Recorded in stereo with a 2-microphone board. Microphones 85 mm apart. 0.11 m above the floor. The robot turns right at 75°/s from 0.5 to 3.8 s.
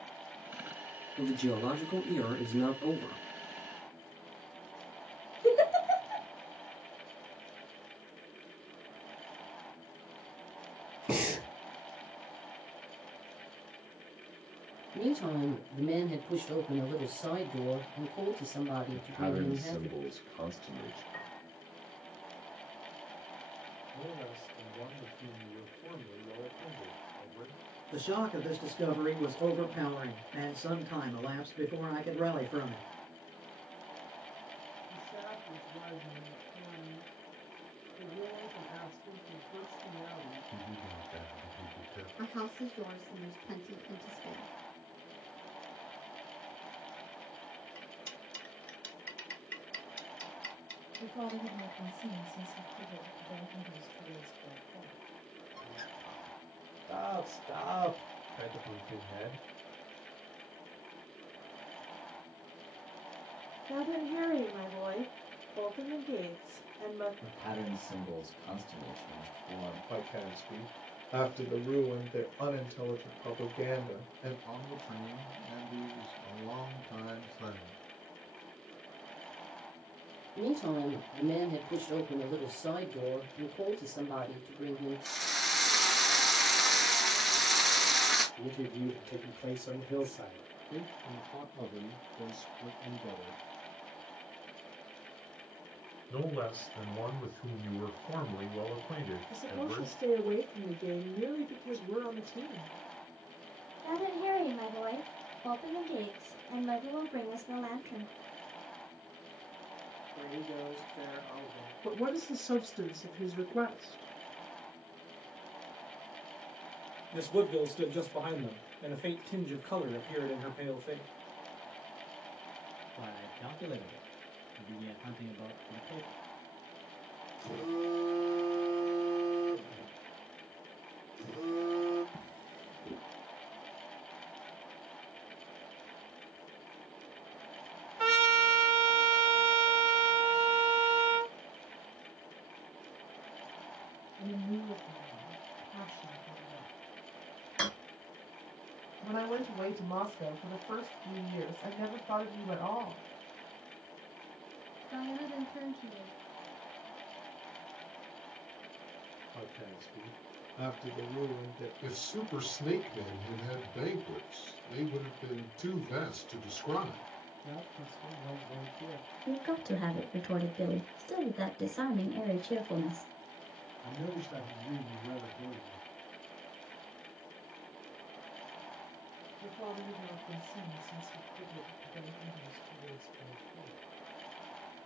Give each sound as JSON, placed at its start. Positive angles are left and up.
{"t": 1.2, "sound": "a man speaking", "side_deg": 0, "distance_m": 1.2}
{"t": 5.4, "sound": "a giggle", "side_deg": 40, "distance_m": 1.2}
{"t": 11.1, "sound": "breathing", "side_deg": -10, "distance_m": 1.8}
{"t": 14.9, "sound": "a woman speaking", "side_deg": -15, "distance_m": 1.9}
{"t": 18.9, "sound": "a man speaking", "side_deg": -5, "distance_m": 1.2}
{"t": 21.1, "sound": "a piano", "side_deg": 15, "distance_m": 2.0}
{"t": 23.9, "sound": "a man speaking", "side_deg": 25, "distance_m": 2.5}
{"t": 27.9, "sound": "a man speaking", "side_deg": -20, "distance_m": 1.1}
{"t": 34.9, "sound": "a woman speaking", "side_deg": 20, "distance_m": 1.6}
{"t": 40.5, "sound": "a man speaking", "side_deg": 15, "distance_m": 1.3}
{"t": 42.2, "sound": "a woman speaking", "side_deg": 10, "distance_m": 1.6}
{"t": 47.8, "sound": "cutlery clinking", "side_deg": 20, "distance_m": 0.7}
{"t": 51.0, "sound": "a woman speaking", "side_deg": -50, "distance_m": 1.6}
{"t": 55.5, "sound": "a bird", "side_deg": 5, "distance_m": 1.7}
{"t": 56.9, "sound": "a man speaking", "side_deg": -40, "distance_m": 2.0}
{"t": 63.7, "sound": "a woman speaking", "side_deg": -25, "distance_m": 1.5}
{"t": 67.2, "sound": "a man speaking", "side_deg": -5, "distance_m": 2.0}
{"t": 69.9, "sound": "a woman speaking", "side_deg": 25, "distance_m": 1.9}
{"t": 74.5, "sound": "a man speaking", "side_deg": 10, "distance_m": 3.0}
{"t": 80.3, "sound": "a woman speaking", "side_deg": -10, "distance_m": 1.9}
{"t": 85.0, "sound": "a drill", "side_deg": 0, "distance_m": 0.6}
{"t": 88.4, "sound": "a man speaking", "side_deg": 30, "distance_m": 2.5}
{"t": 90.7, "sound": "a man speaking", "side_deg": 10, "distance_m": 1.5}
{"t": 96.1, "sound": "a man speaking", "side_deg": 20, "distance_m": 1.1}
{"t": 99.3, "sound": "a woman speaking", "side_deg": -30, "distance_m": 1.5}
{"t": 103.8, "sound": "a woman speaking", "side_deg": -35, "distance_m": 1.5}
{"t": 110.2, "sound": "a man speaking", "side_deg": -40, "distance_m": 1.4}
{"t": 111.8, "sound": "a woman speaking", "side_deg": 0, "distance_m": 1.4}
{"t": 117.1, "sound": "a man speaking", "side_deg": -15, "distance_m": 1.3}
{"t": 123.0, "sound": "a man speaking", "side_deg": 15, "distance_m": 1.6}
{"t": 127.4, "sound": "a phone buzzing", "side_deg": 40, "distance_m": 1.1}
{"t": 132.1, "sound": "a drawer", "side_deg": 10, "distance_m": 1.0}
{"t": 138.0, "sound": "a trumpet", "side_deg": 5, "distance_m": 1.9}
{"t": 144.2, "sound": "a woman speaking", "side_deg": 30, "distance_m": 2.0}
{"t": 147.6, "sound": "a rattle", "side_deg": 10, "distance_m": 1.1}
{"t": 149.0, "sound": "a woman speaking", "side_deg": 25, "distance_m": 2.5}
{"t": 154.9, "sound": "a woman speaking", "side_deg": -5, "distance_m": 1.2}
{"t": 159.3, "sound": "a woman speaking", "side_deg": -10, "distance_m": 1.8}
{"t": 161.8, "sound": "a man speaking", "side_deg": 10, "distance_m": 2.5}
{"t": 167.4, "sound": "a man speaking", "side_deg": 15, "distance_m": 1.6}
{"t": 169.2, "sound": "a woman speaking", "side_deg": 5, "distance_m": 1.1}
{"t": 173.8, "sound": "a man speaking", "side_deg": -5, "distance_m": 1.2}
{"t": 179.4, "sound": "a woman speaking", "side_deg": -15, "distance_m": 1.6}